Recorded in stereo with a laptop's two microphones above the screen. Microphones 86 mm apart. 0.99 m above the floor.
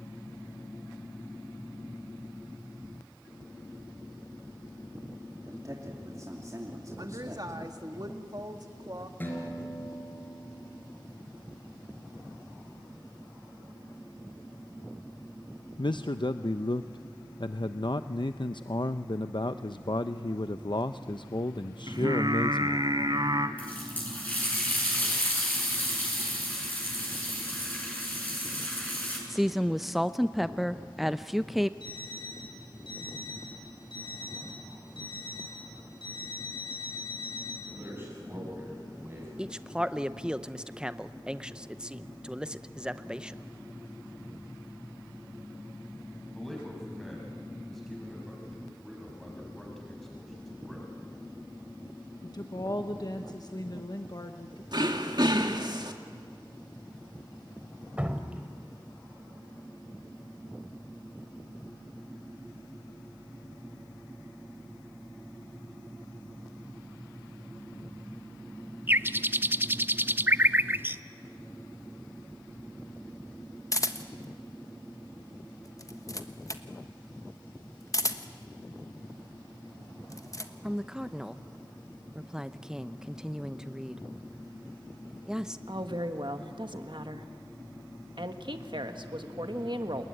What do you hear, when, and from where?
5.5 s a man speaking: 40° right (ahead or behind), 2.5 m
7.0 s a woman speaking: 50° right (ahead or behind), 1.8 m
9.2 s a guitar: 25° left (ahead or behind), 3 m
15.8 s a man speaking: 60° left (ahead or behind), 0.5 m
21.9 s singing: 55° right (ahead or behind), 1.5 m
23.6 s a running tap: 15° left (ahead or behind), 7.5 m
29.3 s a woman speaking: centre (ahead or behind), 0.5 m
31.8 s an alarm clock: 60° left (ahead or behind), 9.5 m
37.6 s a man speaking: 25° right (ahead or behind), 8.5 m
39.4 s a man speaking: 10° right (ahead or behind), 0.6 m
46.3 s a man speaking: 5° left (ahead or behind), 6.5 m
52.2 s a woman speaking: 50° left (ahead or behind), 1.0 m
54.7 s throat clearing: 55° right (ahead or behind), 1.9 m
58.0 s dripping: 15° right (ahead or behind), 1.9 m
68.9 s a bird: 25° right (ahead or behind), 0.6 m
73.7 s a camera shutter: 40° left (ahead or behind), 1.3 m
80.6 s a woman speaking: 5° right (ahead or behind), 0.7 m
85.7 s a woman speaking: 65° right (ahead or behind), 1.5 m